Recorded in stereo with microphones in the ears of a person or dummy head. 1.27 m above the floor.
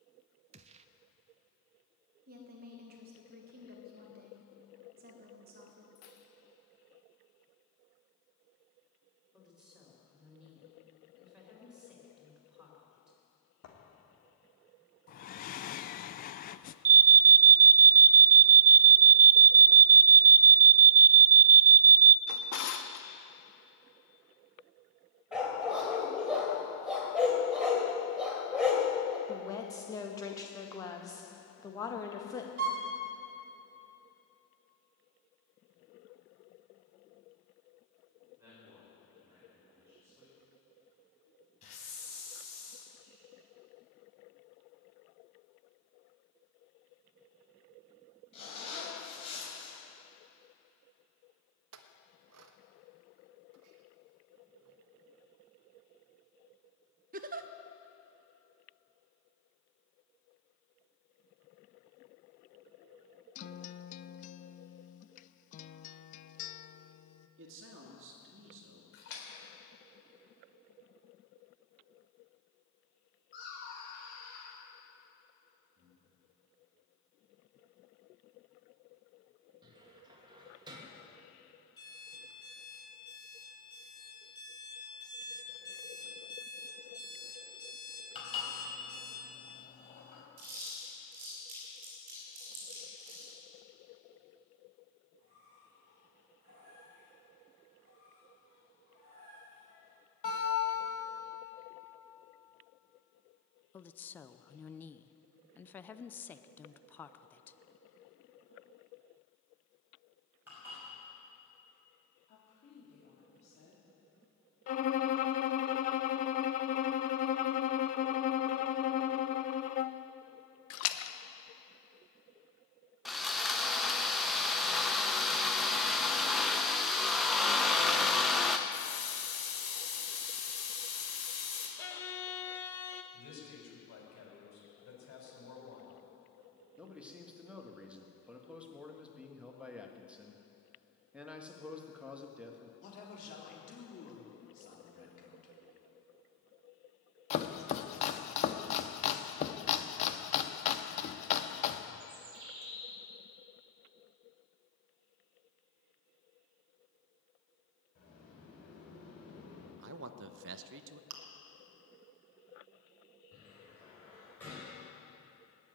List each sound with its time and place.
0.5 s a gunshot: 30° right (ahead or behind), 0.6 m
2.3 s a woman speaking: 50° right (ahead or behind), 1.5 m
6.0 s keys jangling: 35° left (ahead or behind), 1.0 m
9.3 s a woman speaking: centre (ahead or behind), 4 m
13.6 s writing: 75° left (ahead or behind), 3 m
15.1 s breathing: 40° left (ahead or behind), 0.5 m
16.9 s an alarm: 40° right (ahead or behind), 0.5 m
22.3 s a drawer: 55° left (ahead or behind), 1.0 m
25.3 s a dog barking: centre (ahead or behind), 2.5 m
29.3 s a woman speaking: 15° left (ahead or behind), 1.8 m
32.6 s a violin: 55° right (ahead or behind), 2.5 m
38.4 s a man speaking: 20° right (ahead or behind), 6 m
41.6 s a hiss: 45° left (ahead or behind), 5 m
48.3 s a zipper: 40° left (ahead or behind), 5 m
51.7 s a clink: 80° right, 1.0 m
57.1 s a giggle: 40° right (ahead or behind), 0.6 m
63.4 s a guitar: 40° left (ahead or behind), 0.5 m
67.4 s a man speaking: 65° right (ahead or behind), 1.9 m
68.9 s a splash: 75° left (ahead or behind), 4 m
73.3 s laughter: 60° left (ahead or behind), 3 m
75.8 s breathing: 35° right (ahead or behind), 5.5 m
79.6 s a cupboard door: 20° right (ahead or behind), 2.0 m
81.8 s an alarm clock: 30° left (ahead or behind), 5.5 m
88.2 s dishes clattering: 40° left (ahead or behind), 4.5 m
90.4 s chewing: 45° right (ahead or behind), 5.5 m
95.2 s a squeak: 30° right (ahead or behind), 6 m
100.2 s a guitar: 50° left (ahead or behind), 5.5 m
103.7 s a woman speaking: 15° left (ahead or behind), 0.6 m
110.5 s dishes clattering: 15° right (ahead or behind), 6 m
112.3 s a woman speaking: 45° left (ahead or behind), 3.5 m
114.7 s a violin: 35° left (ahead or behind), 0.5 m
120.7 s a splash: 75° left (ahead or behind), 1.0 m
123.0 s sawing: 5° right (ahead or behind), 0.8 m
128.7 s a running tap: 70° left (ahead or behind), 4 m
131.8 s a violin: 20° left (ahead or behind), 1.0 m
133.1 s a man speaking: 75° left (ahead or behind), 5 m
136.8 s a man speaking: 5° right (ahead or behind), 1.5 m
142.8 s a man speaking: 55° left (ahead or behind), 3.5 m
147.3 s chopping: 40° left (ahead or behind), 0.9 m
152.0 s a bird: 70° right (ahead or behind), 3 m
157.9 s a sliding door: 35° left (ahead or behind), 5 m
159.8 s a man speaking: 65° right (ahead or behind), 0.7 m
161.1 s chewing: 80° right, 1.5 m
163.3 s a cupboard door: 5° left (ahead or behind), 5 m